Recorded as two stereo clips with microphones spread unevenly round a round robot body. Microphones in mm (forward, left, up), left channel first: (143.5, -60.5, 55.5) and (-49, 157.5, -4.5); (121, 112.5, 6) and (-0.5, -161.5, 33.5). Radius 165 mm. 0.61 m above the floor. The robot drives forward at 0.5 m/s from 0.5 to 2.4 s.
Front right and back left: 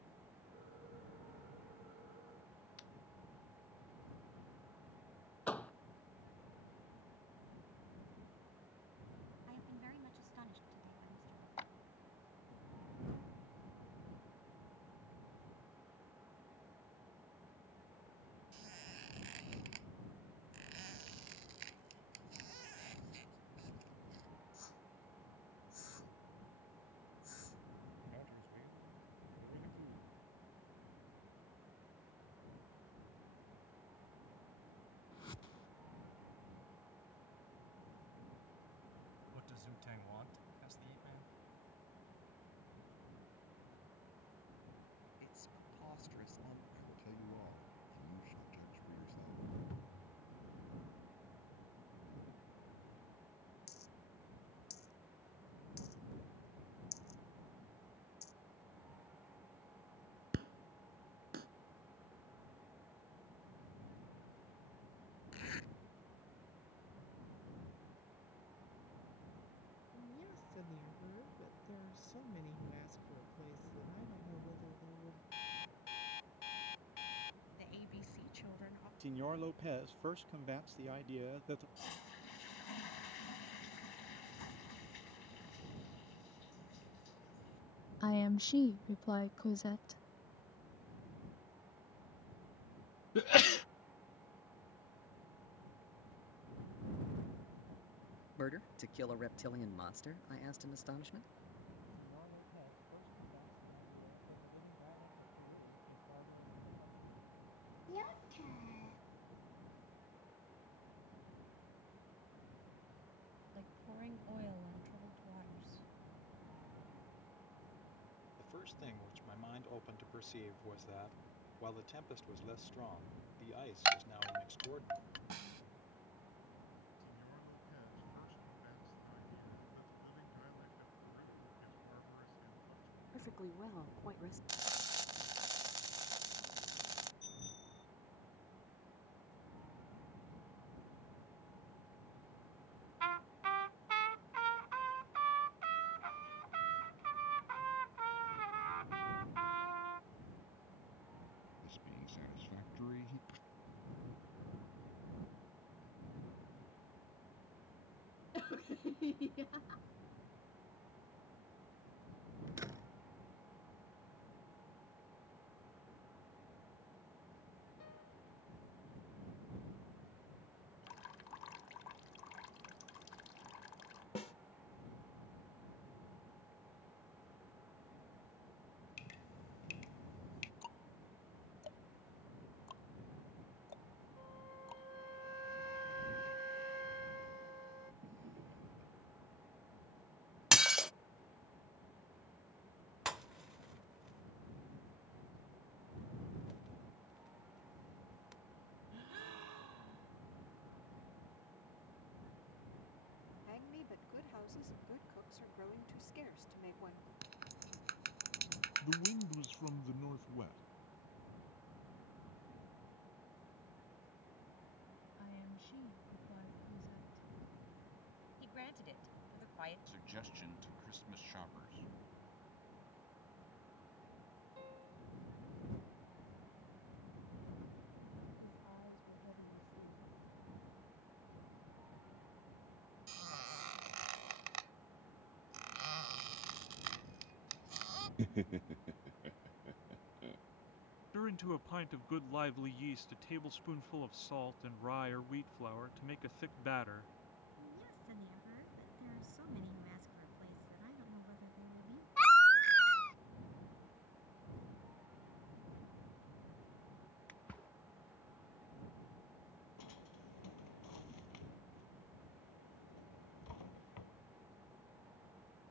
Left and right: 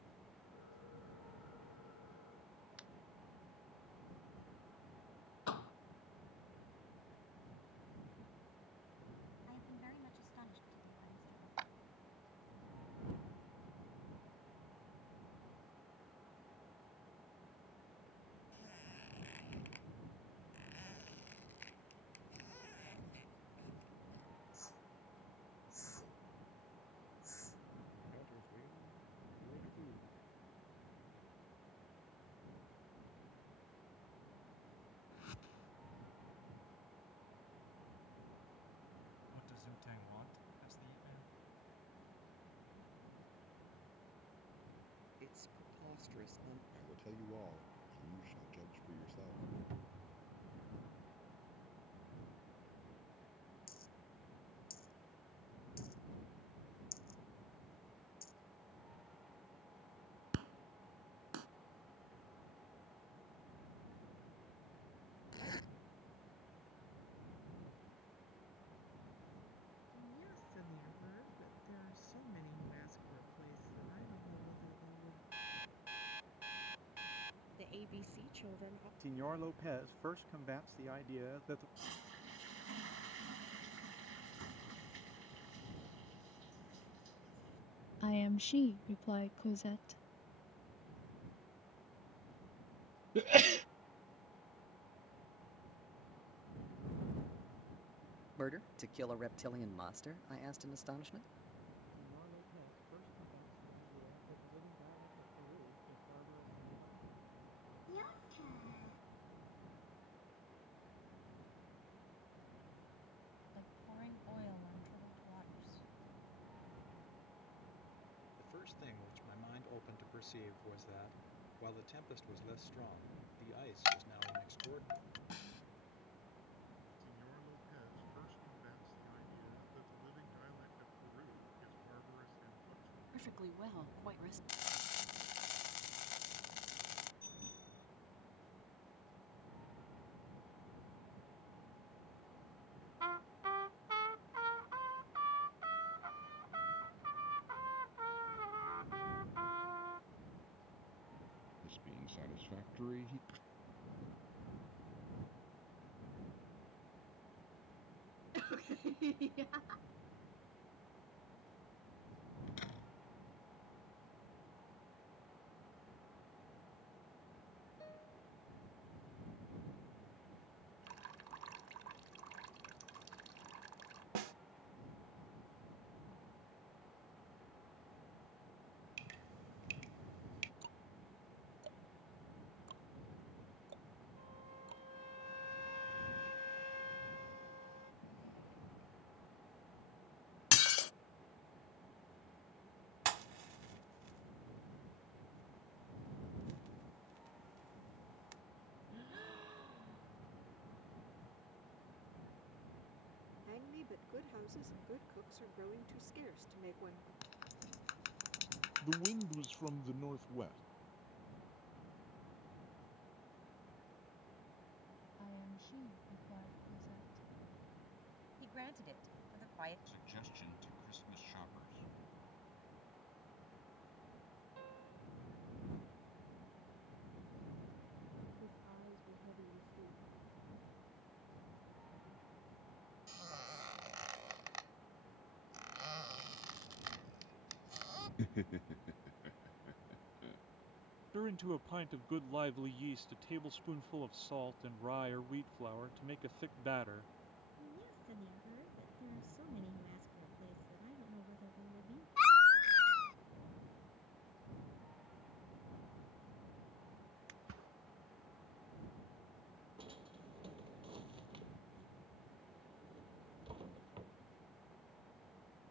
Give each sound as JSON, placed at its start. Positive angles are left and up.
{"t": 2.8, "sound": "a finger snap", "azimuth_deg": -30}
{"t": 5.5, "sound": "a door slam", "azimuth_deg": 35}
{"t": 9.5, "sound": "a woman speaking", "azimuth_deg": 105}
{"t": 11.6, "sound": "a clap", "azimuth_deg": -125}
{"t": 18.5, "sound": "a squeak", "azimuth_deg": 150}
{"t": 24.5, "sound": "a whoosh", "azimuth_deg": -15}
{"t": 28.1, "sound": "a man speaking", "azimuth_deg": 130}
{"t": 35.1, "sound": "a whoosh", "azimuth_deg": 25}
{"t": 39.3, "sound": "a man speaking", "azimuth_deg": 110}
{"t": 45.2, "sound": "a woman speaking", "azimuth_deg": -55}
{"t": 46.7, "sound": "a man speaking", "azimuth_deg": -25}
{"t": 49.7, "sound": "a cupboard door", "azimuth_deg": -100}
{"t": 53.7, "sound": "a dropped coin", "azimuth_deg": 5}
{"t": 60.3, "sound": "an explosion", "azimuth_deg": -165}
{"t": 65.3, "sound": "a zipper", "azimuth_deg": -10}
{"t": 69.9, "sound": "a woman speaking", "azimuth_deg": 20}
{"t": 75.3, "sound": "an alarm clock", "azimuth_deg": -30}
{"t": 77.6, "sound": "a woman speaking", "azimuth_deg": -45}
{"t": 79.0, "sound": "a man speaking", "azimuth_deg": 160}
{"t": 81.8, "sound": "a toilet flushing", "azimuth_deg": -70}
{"t": 88.0, "sound": "a woman speaking", "azimuth_deg": 40}
{"t": 93.2, "sound": "a sneeze", "azimuth_deg": -55}
{"t": 98.4, "sound": "a man speaking", "azimuth_deg": -15}
{"t": 101.9, "sound": "a man speaking", "azimuth_deg": -70}
{"t": 107.9, "sound": "a child speaking", "azimuth_deg": 15}
{"t": 113.5, "sound": "a woman speaking", "azimuth_deg": 65}
{"t": 118.4, "sound": "a man speaking", "azimuth_deg": 20}
{"t": 123.8, "sound": "a chime", "azimuth_deg": 50}
{"t": 125.3, "sound": "a snare drum", "azimuth_deg": 110}
{"t": 127.0, "sound": "a man speaking", "azimuth_deg": -70}
{"t": 133.1, "sound": "a woman speaking", "azimuth_deg": -135}
{"t": 134.5, "sound": "frying", "azimuth_deg": 55}
{"t": 137.2, "sound": "a bicycle bell", "azimuth_deg": 0}
{"t": 143.0, "sound": "a trumpet", "azimuth_deg": 165}
{"t": 151.6, "sound": "a man speaking", "azimuth_deg": -30}
{"t": 153.3, "sound": "writing", "azimuth_deg": -70}
{"t": 158.3, "sound": "laughter", "azimuth_deg": -130}
{"t": 162.5, "sound": "a door slam", "azimuth_deg": 50}
{"t": 167.8, "sound": "a piano", "azimuth_deg": -15}
{"t": 170.8, "sound": "dripping", "azimuth_deg": -75}
{"t": 174.2, "sound": "a snare drum", "azimuth_deg": -125}
{"t": 179.0, "sound": "dripping", "azimuth_deg": -90}
{"t": 180.6, "sound": "ticking", "azimuth_deg": -60}
{"t": 184.2, "sound": "a flute", "azimuth_deg": -45}
{"t": 188.0, "sound": "a drawer", "azimuth_deg": 80}
{"t": 190.5, "sound": "dishes clattering", "azimuth_deg": 55}
{"t": 193.1, "sound": "a pop", "azimuth_deg": -140}
{"t": 198.9, "sound": "a gasp", "azimuth_deg": 165}
{"t": 203.5, "sound": "a woman speaking", "azimuth_deg": -60}
{"t": 207.2, "sound": "a crack", "azimuth_deg": 70}
{"t": 208.8, "sound": "a man speaking", "azimuth_deg": -25}
{"t": 215.2, "sound": "a woman speaking", "azimuth_deg": -10}
{"t": 218.4, "sound": "a woman speaking", "azimuth_deg": -35}
{"t": 219.9, "sound": "a man speaking", "azimuth_deg": 50}
{"t": 224.6, "sound": "a piano", "azimuth_deg": -155}
{"t": 228.4, "sound": "a woman speaking", "azimuth_deg": -70}
{"t": 233.1, "sound": "a squeak", "azimuth_deg": 165}
{"t": 238.2, "sound": "laughter", "azimuth_deg": 90}
{"t": 241.1, "sound": "a man speaking", "azimuth_deg": -40}
{"t": 247.6, "sound": "a woman speaking", "azimuth_deg": 175}
{"t": 252.2, "sound": "a baby crying", "azimuth_deg": 35}
{"t": 257.3, "sound": "a splash", "azimuth_deg": -145}
{"t": 259.8, "sound": "a drawer", "azimuth_deg": -40}